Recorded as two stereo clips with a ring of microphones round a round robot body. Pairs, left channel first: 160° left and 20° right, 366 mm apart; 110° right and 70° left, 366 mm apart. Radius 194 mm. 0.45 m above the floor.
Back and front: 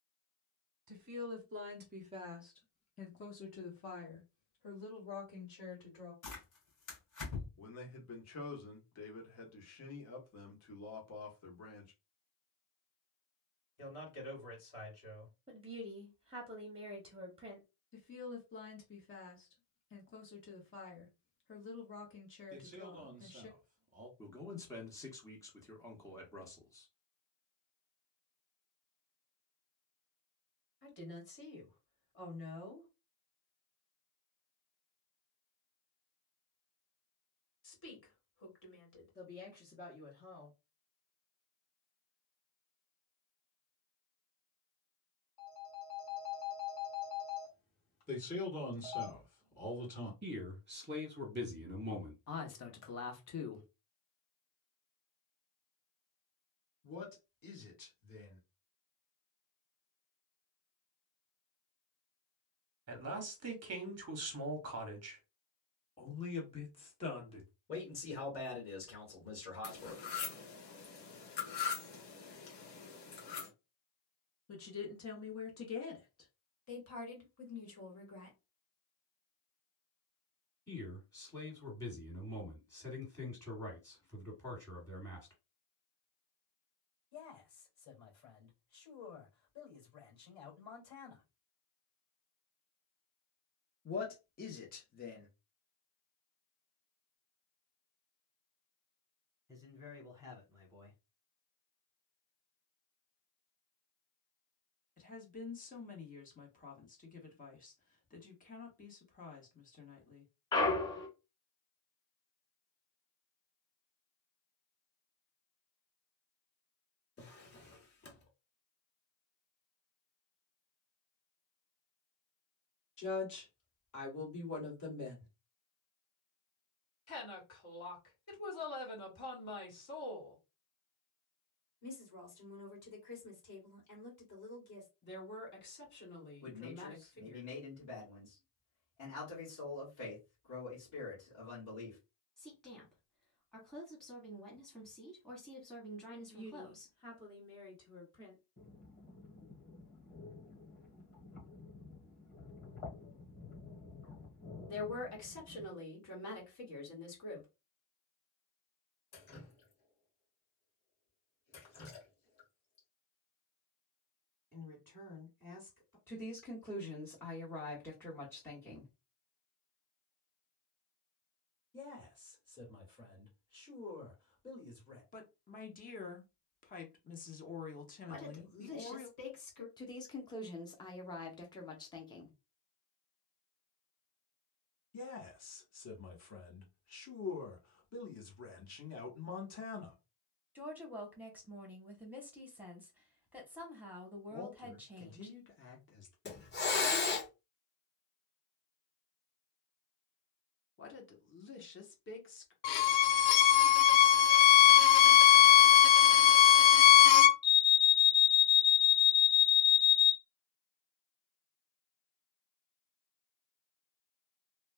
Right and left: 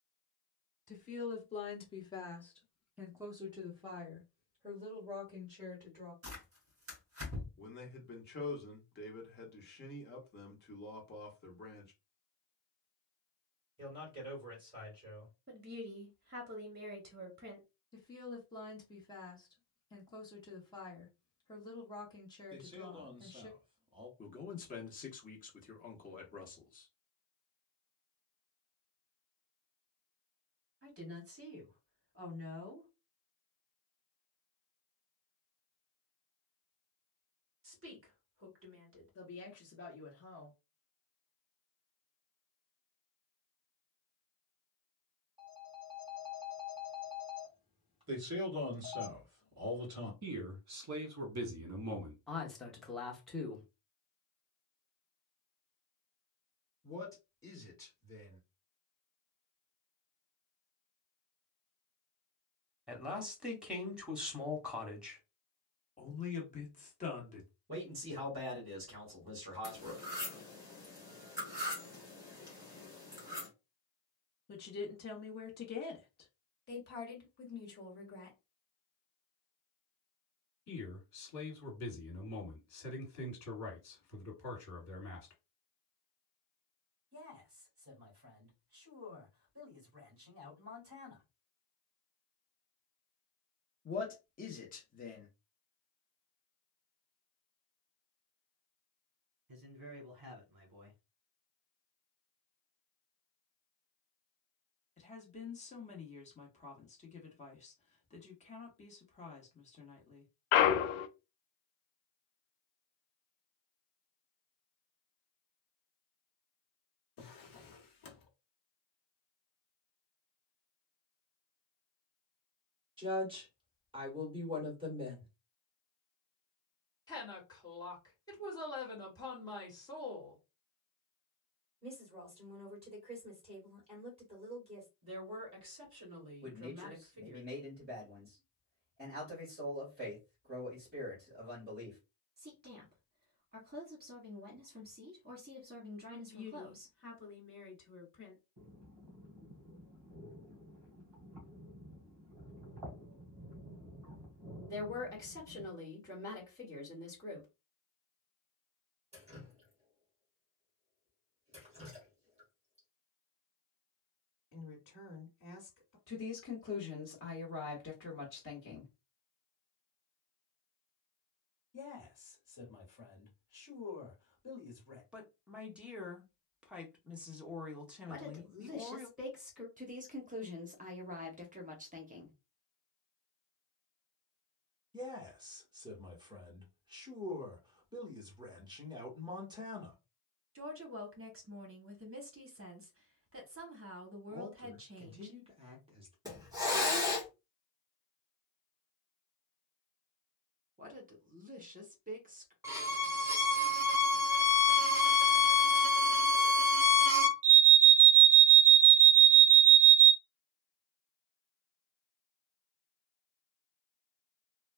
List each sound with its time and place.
0.9 s a woman speaking: 45° right, 1.1 m; by 6.1 s 135° left, 2 m
6.2 s tearing paper: 120° left, 2 m
7.6 s a man speaking: 170° right, 1.2 m
13.8 s a man speaking: 140° left, 2.5 m
15.5 s a woman speaking: 35° left, 0.8 m
17.9 s a woman speaking: 175° left, 1.2 m
22.5 s a man speaking: 10° left, 1.0 m
24.2 s a man speaking: 135° right, 1.0 m
30.8 s a woman speaking: 105° left, 1.7 m
37.6 s a woman speaking: 110° left, 2.0 m
39.1 s a woman speaking: 145° right, 1.1 m
45.4 s a phone ringing: 145° left, 1.6 m
48.1 s a man speaking: 95° left, 2 m
50.2 s a man speaking: 40° left, 0.9 m
52.3 s a man speaking: 160° left, 1.0 m
56.8 s a man speaking: 170° left, 1.8 m
62.9 s a man speaking: 20° right, 0.9 m
66.0 s a man speaking: 150° right, 1.2 m
67.7 s a man speaking: 115° left, 1.5 m
69.6 s cutlery clinking: 150° left, 1.7 m
74.5 s a woman speaking: 165° right, 0.9 m
76.7 s a woman speaking: 170° right, 1.4 m
80.7 s a man speaking: 125° right, 1.9 m
87.1 s a man speaking: 115° left, 2 m
93.8 s a man speaking: 160° right, 0.8 m
99.5 s a man speaking: 80° left, 1.1 m
105.0 s a woman speaking: 160° right, 1.1 m
110.5 s a clunk: 125° right, 0.5 m
117.2 s a drawer: 140° right, 1.0 m
123.0 s a woman speaking: 140° left, 1.9 m
127.1 s a woman speaking: 170° left, 1.6 m
131.8 s a woman speaking: 140° left, 2 m
135.0 s a woman speaking: 100° left, 2 m
136.4 s a man speaking: 130° left, 1.7 m
142.4 s a woman speaking: 70° left, 1.4 m
146.1 s a woman speaking: 135° right, 1.4 m
148.6 s breathing: 95° left, 1.3 m
154.7 s a woman speaking: 170° left, 1.6 m
159.1 s dripping: 140° left, 1.6 m
164.5 s a woman speaking: 120° right, 1.7 m
166.1 s a woman speaking: 125° right, 1.2 m
171.7 s a man speaking: 130° right, 1.5 m
175.1 s a woman speaking: 150° left, 0.8 m
178.1 s a woman speaking: 155° left, 2.0 m
179.8 s a woman speaking: 95° left, 0.7 m
184.9 s a man speaking: 140° left, 1.2 m
190.6 s a woman speaking: 60° left, 0.9 m
194.3 s a man speaking: 130° left, 0.9 m
196.2 s a hiss: 140° left, 1.1 m
200.8 s a woman speaking: 125° left, 1.0 m
202.6 s a violin: 150° left, 0.5 m
207.4 s an alarm: 105° left, 1.5 m